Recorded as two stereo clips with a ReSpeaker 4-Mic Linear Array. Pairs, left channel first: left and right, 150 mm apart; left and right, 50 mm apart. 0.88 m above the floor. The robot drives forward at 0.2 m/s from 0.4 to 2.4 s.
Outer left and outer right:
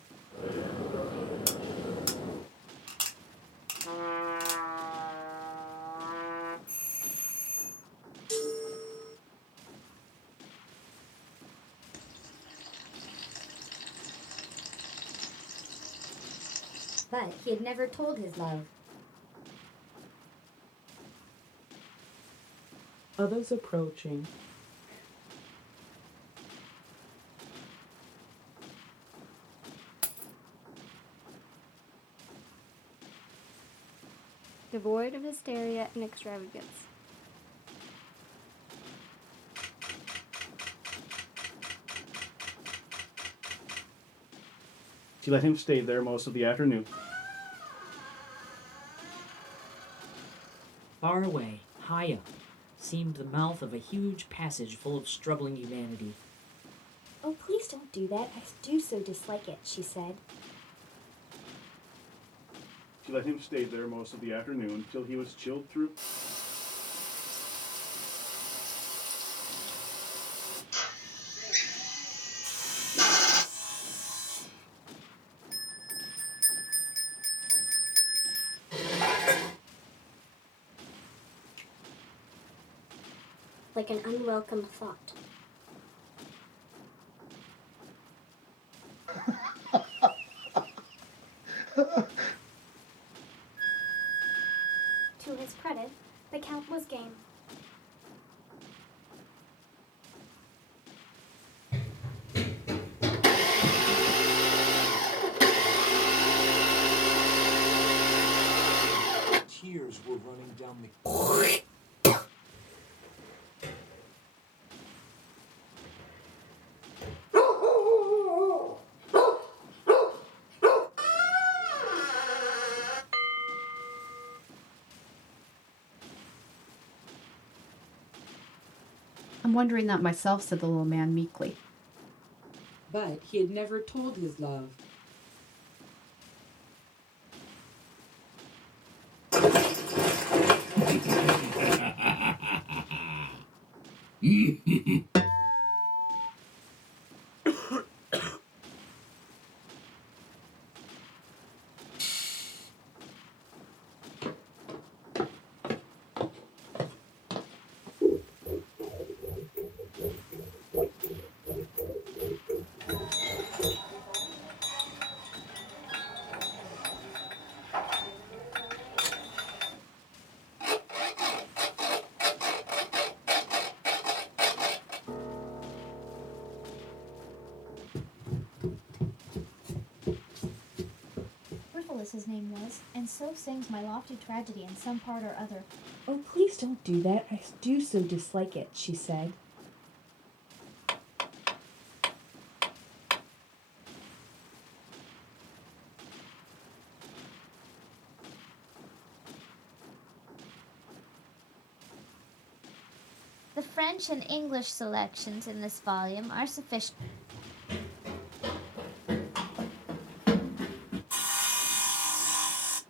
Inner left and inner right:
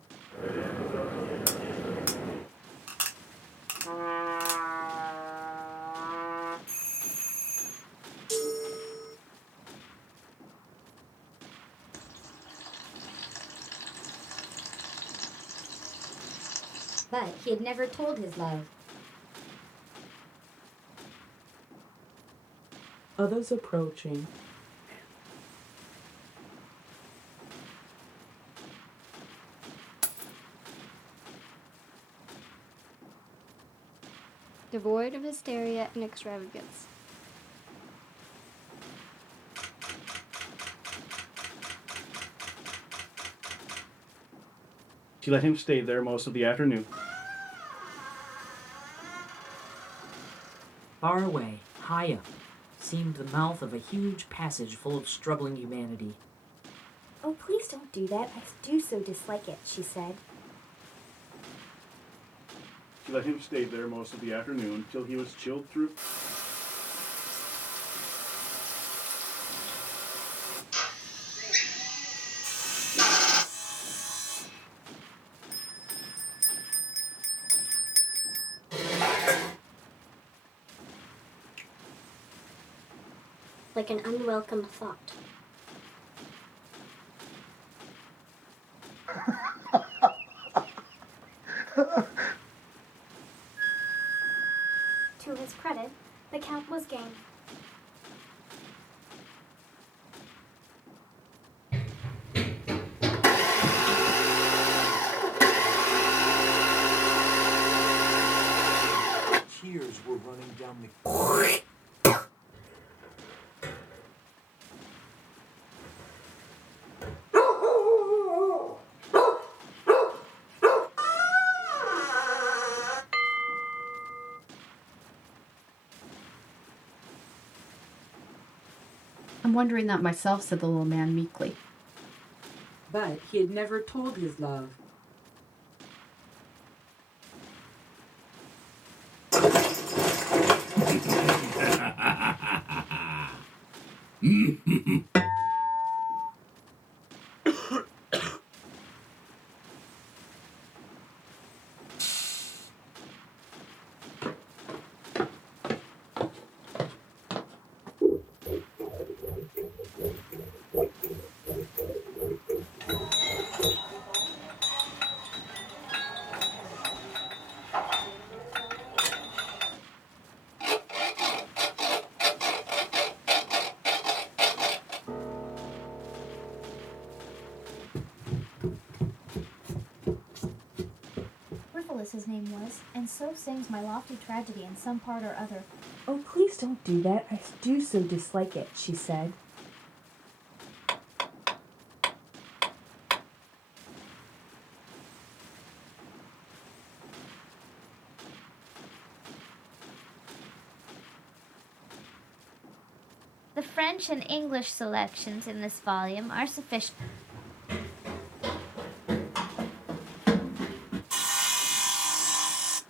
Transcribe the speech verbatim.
But he had never told his love. Others approaching. Devoid of hysteria and extravagance. She let him stay there most of the afternoon. Far away, high up, seemed the mouth of a huge passage full of struggling humanity. "Oh, please don't do that. I do so dislike it," she said. She let him stay there most of the afternoon till he was chilled through. Like an unwelcome thought. To his credit, the Count was game. Tears were running down the... I'm wondering that myself, said the little man meekly. But he had never told his love. His name was, and so sings my lofty tragedy in some part or other. "Oh, please don't do that. I do so dislike it," she said. The French and English selections in this volume are sufficient.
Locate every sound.
1.5 s cutlery clinking: 40° right (ahead or behind), 1.1 m; by 4.6 s 35° right (ahead or behind), 1.2 m
3.8 s a trumpet: 20° left (ahead or behind), 1.7 m
6.7 s a doorbell: 10° left (ahead or behind), 2 m
8.3 s a chime: 5° left (ahead or behind), 0.9 m
11.9 s frying: 60° left (ahead or behind), 1.4 m
17.1 s a woman speaking: 15° right (ahead or behind), 1.9 m
23.2 s a woman speaking: 10° right (ahead or behind), 0.9 m
24.9 s whispering: 35° left (ahead or behind), 2 m
30.0 s keys jangling: 10° right (ahead or behind), 1.0 m
34.7 s a woman speaking: 10° left (ahead or behind), 0.6 m
39.5 s a camera shutter: 5° left (ahead or behind), 2.5 m
45.2 s a man speaking: 20° left (ahead or behind), 0.6 m
46.9 s a squeak: 15° left (ahead or behind), 3.5 m
51.0 s a man speaking: 50° left (ahead or behind), 1.2 m
57.2 s a woman speaking: 40° left (ahead or behind), 0.7 m
63.0 s a man speaking: 15° left (ahead or behind), 1.6 m
66.0 s frying: 30° right (ahead or behind), 1.4 m
70.7 s a drill: 15° left (ahead or behind), 1.3 m
72.4 s sawing: 5° right (ahead or behind), 2.5 m
75.5 s a bell: centre (ahead or behind), 3 m
78.7 s dishes clattering: 5° left (ahead or behind), 1.7 m
81.6 s a finger snap: 25° left (ahead or behind), 1.6 m
83.8 s a woman speaking: 15° right (ahead or behind), 2 m
89.1 s laughter: 50° right (ahead or behind), 1.0 m
93.6 s a flute: 65° right (ahead or behind), 0.5 m
95.2 s a woman speaking: 10° left (ahead or behind), 3.5 m
101.7 s running footsteps: 20° left (ahead or behind), 0.9 m; by 104.1 s 10° left (ahead or behind), 1.2 m
103.1 s a blender: 50° left (ahead or behind), 2.5 m
109.5 s a man speaking: 35° left (ahead or behind), 1.3 m
111.0 s throat clearing: 45° left (ahead or behind), 2.0 m
112.5 s a cupboard door: 50° left (ahead or behind), 1.1 m
117.3 s a dog barking: 30° left (ahead or behind), 3 m
121.0 s a squeak: 65° left (ahead or behind), 0.7 m
123.1 s a bell: 20° right (ahead or behind), 0.7 m
129.4 s a woman speaking: 5° left (ahead or behind), 0.6 m
132.9 s a woman speaking: 50° left (ahead or behind), 3 m
139.3 s a rattle: 5° left (ahead or behind), 2.5 m
140.8 s laughter: 45° right (ahead or behind), 1.5 m
145.2 s a guitar: 30° left (ahead or behind), 1.8 m
147.4 s a cough: 15° left (ahead or behind), 0.7 m
152.0 s a hiss: 85° left, 0.8 m
154.2 s footsteps: 40° left (ahead or behind), 1.7 m; by 157.9 s 40° right (ahead or behind), 1.6 m
158.0 s scissors: 5° right (ahead or behind), 1.7 m
162.8 s a clink: 25° left (ahead or behind), 3.5 m
169.0 s a camera shutter: 35° left (ahead or behind), 3 m
170.6 s an alarm clock: 15° left (ahead or behind), 3 m
175.1 s a piano: 5° left (ahead or behind), 3 m
177.9 s running footsteps: 25° left (ahead or behind), 1.0 m; by 181.6 s 30° left (ahead or behind), 2.5 m
181.7 s a woman speaking: 30° left (ahead or behind), 1.1 m
186.1 s a woman speaking: 50° right (ahead or behind), 0.6 m
190.9 s hammering: 15° left (ahead or behind), 3.5 m
203.6 s a woman speaking: 25° right (ahead or behind), 0.5 m
207.0 s running footsteps: 40° right (ahead or behind), 1.9 m; by 211.0 s 15° left (ahead or behind), 2.5 m
211.1 s sawing: 10° right (ahead or behind), 0.6 m